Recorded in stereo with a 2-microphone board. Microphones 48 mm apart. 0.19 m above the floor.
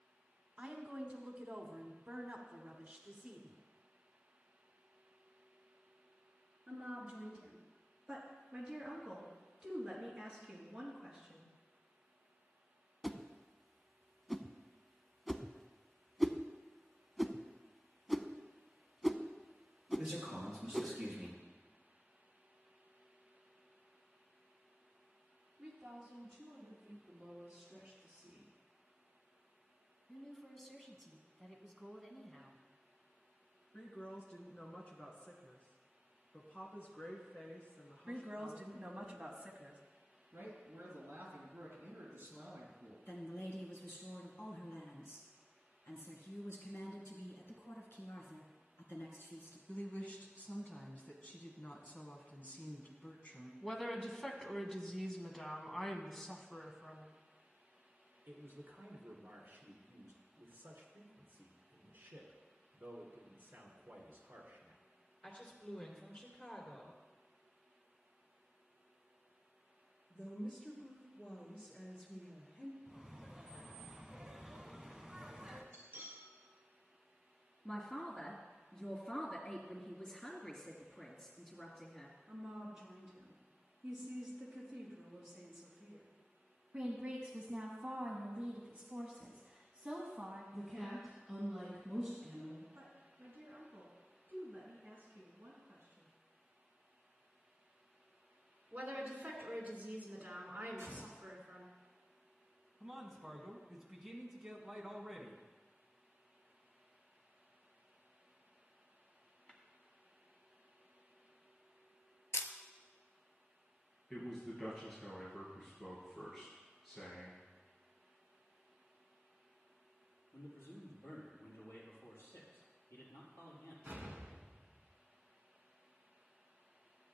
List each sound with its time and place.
0.6 s a woman speaking: 25° right (ahead or behind), 1.1 m
6.7 s a woman speaking: 20° right (ahead or behind), 3 m
8.1 s a woman speaking: 10° right (ahead or behind), 3.5 m
13.0 s a whoosh: 5° left (ahead or behind), 0.5 m
20.0 s a man speaking: 15° right (ahead or behind), 4 m
25.6 s a woman speaking: 25° right (ahead or behind), 4 m
30.1 s a woman speaking: 10° left (ahead or behind), 1.3 m
33.7 s a woman speaking: 30° left (ahead or behind), 2.0 m
38.1 s a woman speaking: 20° right (ahead or behind), 1.0 m
40.3 s a man speaking: 45° right (ahead or behind), 3 m
43.1 s a woman speaking: 60° left (ahead or behind), 2 m
49.7 s a woman speaking: 35° left (ahead or behind), 1.6 m
53.6 s a woman speaking: 10° left (ahead or behind), 1.1 m
58.3 s a man speaking: 40° right (ahead or behind), 2 m
65.2 s a woman speaking: 25° left (ahead or behind), 2.5 m
70.1 s a woman speaking: 30° left (ahead or behind), 2.0 m
72.9 s laughter: 20° right (ahead or behind), 1.4 m
75.7 s cutlery clinking: 40° right (ahead or behind), 2.5 m
77.7 s a man speaking: 10° left (ahead or behind), 2.5 m
82.3 s a woman speaking: 10° right (ahead or behind), 3.5 m
86.7 s a woman speaking: 25° right (ahead or behind), 1.1 m
90.5 s a woman speaking: 5° right (ahead or behind), 2 m
92.8 s a woman speaking: 45° right (ahead or behind), 4.5 m
98.7 s a woman speaking: 35° right (ahead or behind), 2 m
100.8 s a gunshot: 55° right (ahead or behind), 1.4 m
102.8 s a man speaking: 5° right (ahead or behind), 1.6 m
109.5 s tapping: 25° left (ahead or behind), 1.4 m
112.3 s a camera shutter: 75° left (ahead or behind), 0.6 m
114.1 s a man speaking: 5° left (ahead or behind), 2.5 m
120.3 s a man speaking: 65° left (ahead or behind), 4 m
123.8 s an explosion: 40° right (ahead or behind), 0.7 m